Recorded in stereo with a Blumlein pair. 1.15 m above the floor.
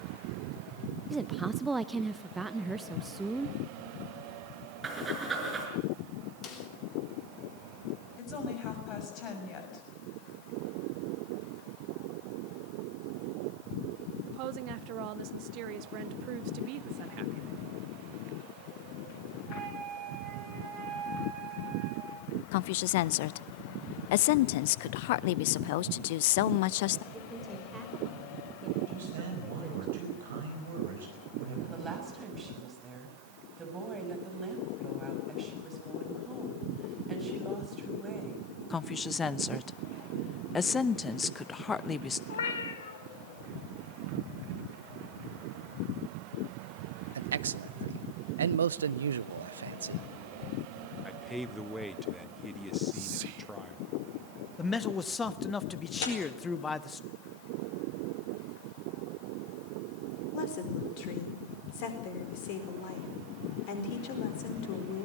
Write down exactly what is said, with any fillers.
Is it possible I can have forgotten her so soon? It's only half past ten yet. Posing, after all, this mysterious rent proves to be this unhappy man. Confucius answered. A sentence could hardly be supposed to do so much as that. Stand why were two kind words. The last time she was there, the boy let the lamp blow out as she was going home, and she lost her way. Confucius answered. A sentence could hardly be... An excellent thing, and most unusual, I fancy. I paved the way to that hideous scene of the trial. The metal was soft enough to be sheared through by the... Blessed little tree, set there to save a life and teach a lesson to a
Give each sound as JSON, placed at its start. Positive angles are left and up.
{"t": 1.1, "sound": "a woman speaking", "azimuth_deg": -10, "distance_m": 0.7}
{"t": 4.8, "sound": "breathing", "azimuth_deg": -15, "distance_m": 6.0}
{"t": 6.4, "sound": "a snare drum", "azimuth_deg": 30, "distance_m": 3.0}
{"t": 8.2, "sound": "a woman speaking", "azimuth_deg": 30, "distance_m": 6.5}
{"t": 14.3, "sound": "a woman speaking", "azimuth_deg": -40, "distance_m": 1.0}
{"t": 19.5, "sound": "a flute", "azimuth_deg": -30, "distance_m": 8.0}
{"t": 22.5, "sound": "a woman speaking", "azimuth_deg": 50, "distance_m": 0.5}
{"t": 27.1, "sound": "a woman speaking", "azimuth_deg": -15, "distance_m": 4.5}
{"t": 28.9, "sound": "a man speaking", "azimuth_deg": -60, "distance_m": 4.5}
{"t": 31.7, "sound": "a woman speaking", "azimuth_deg": -15, "distance_m": 6.5}
{"t": 38.7, "sound": "a woman speaking", "azimuth_deg": 20, "distance_m": 0.8}
{"t": 42.3, "sound": "a cat meowing", "azimuth_deg": 65, "distance_m": 2.0}
{"t": 47.1, "sound": "a man speaking", "azimuth_deg": -70, "distance_m": 0.6}
{"t": 51.0, "sound": "a man speaking", "azimuth_deg": 0, "distance_m": 1.0}
{"t": 52.9, "sound": "whispering", "azimuth_deg": -50, "distance_m": 0.8}
{"t": 54.6, "sound": "a man speaking", "azimuth_deg": 15, "distance_m": 1.3}
{"t": 56.0, "sound": "tearing paper", "azimuth_deg": 50, "distance_m": 4.5}
{"t": 60.3, "sound": "a woman speaking", "azimuth_deg": 45, "distance_m": 4.5}